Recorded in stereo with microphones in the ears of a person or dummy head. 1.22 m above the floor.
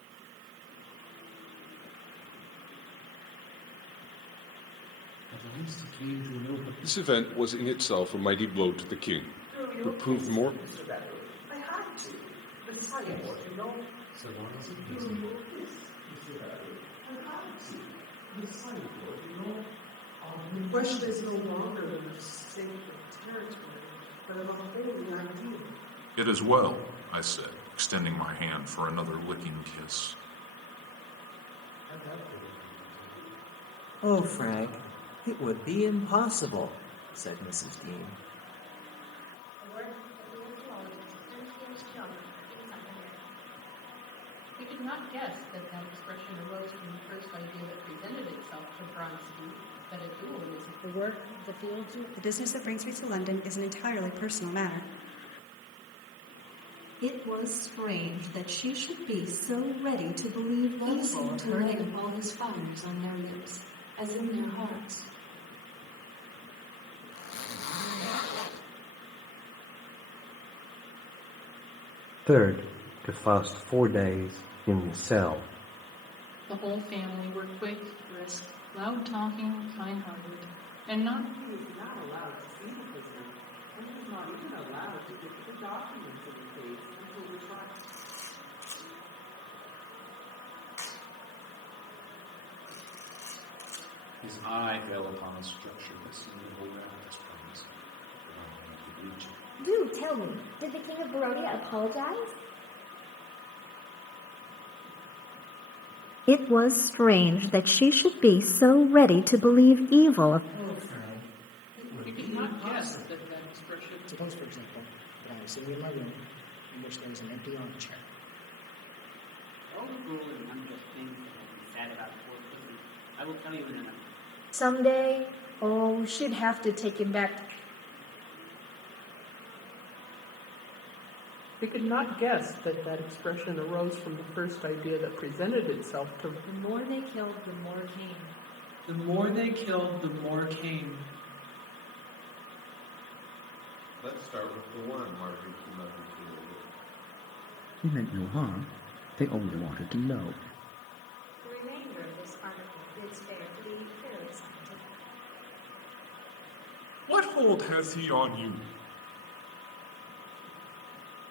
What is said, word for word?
This event was in itself a mighty blow to the king, but proved more... I had to. The time was, you know. So why was it busy? I had to. The time was, you know. Russia is no longer a state of territory, but of a holy idea. It is well, I said, extending my hand for another licking kiss. Oh, Frank, it would be impossible, said Missus Dean. We did not guess that that expression arose from the first idea that presented itself to Bronson, that a dualism. The work, the field, the distance that brings me to London is an entirely personal matter. It was strange that she should be so ready to believe Leopold turning all his fires on their lips, as in their hearts. Third, to fast four days in the cell. The whole family were quick, brisk, loud-talking, kind-hearted, and not he was not allowed to see the prisoner, and he was not even allowed to get the documents in the case until the trial. His eye fell upon a structure missing the whole as promised. Do tell me, did the King of Barodia apologize? It was strange that she should be so ready to believe evil. Oh, Frank. We did not guess that that expression... Suppose, for example, that I was sitting in my room in which there was an empty armchair. All the rule and unjust things that have been said about poor Pussy, I will tell you in another. Someday, oh, she'd have to take him back. We could not guess that that expression arose from the first idea that presented itself to... The more they killed, the more came. The more they killed, the more came. Let's start with the one Margaret who loved to kill. They meant no harm. They only wanted to know. The remainder of this article bids fair to be fairly scientific. What hold has he on you?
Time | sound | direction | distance
5.3 | a man speaking | 45° left (ahead or behind) | 1.6 m
6.8 | a man speaking | 30° left (ahead or behind) | 0.7 m
9.5 | a man speaking | 10° right (ahead or behind) | 6.5 m
13.0 | a man speaking | 45° right (ahead or behind) | 6 m
14.8 | a man speaking | 30° right (ahead or behind) | 8.5 m
20.5 | a woman speaking | 55° left (ahead or behind) | 4.5 m
26.2 | a man speaking | 80° right | 0.9 m
31.9 | a man speaking | 60° left (ahead or behind) | 3.5 m
34.0 | a man speaking | 35° left (ahead or behind) | 1.0 m
39.6 | a woman speaking | 5° left (ahead or behind) | 8.5 m
44.6 | a woman speaking | 5° right (ahead or behind) | 5.5 m
50.8 | a woman speaking | 30° left (ahead or behind) | 1.4 m
52.2 | a woman speaking | 45° left (ahead or behind) | 1.1 m
57.0 | a woman speaking | 75° right (ahead or behind) | 2.5 m
60.8 | a woman speaking | 45° right (ahead or behind) | 2.5 m
67.1 | a zipper | 60° left (ahead or behind) | 0.8 m
72.3 | a man speaking | 5° right (ahead or behind) | 0.5 m
76.5 | a woman speaking | 5° right (ahead or behind) | 2.5 m
81.4 | a woman speaking | 20° right (ahead or behind) | 3 m
87.8 | a camera shutter | 15° left (ahead or behind) | 7 m
94.2 | a man speaking | 45° right (ahead or behind) | 1.8 m
99.6 | a woman speaking | 15° left (ahead or behind) | 1.3 m
106.3 | a woman speaking | 10° left (ahead or behind) | 0.6 m
110.5 | a man speaking | 30° right (ahead or behind) | 8 m
112.0 | a woman speaking | 55° left (ahead or behind) | 2.5 m
114.1 | a man speaking | 45° left (ahead or behind) | 1.7 m
119.6 | a man speaking | 45° right (ahead or behind) | 2 m
124.5 | a woman speaking | centre (ahead or behind) | 1.3 m
127.5 | a finger snap | 10° right (ahead or behind) | 7.5 m
131.6 | a woman speaking | 10° left (ahead or behind) | 1.9 m
136.5 | a woman speaking | 55° left (ahead or behind) | 1.4 m
138.9 | a woman speaking | 60° right (ahead or behind) | 2 m
144.0 | a man speaking | 5° right (ahead or behind) | 5.5 m
147.8 | a man speaking | 10° left (ahead or behind) | 0.6 m
151.4 | a woman speaking | 15° left (ahead or behind) | 4 m
157.1 | a man speaking | 90° left | 0.9 m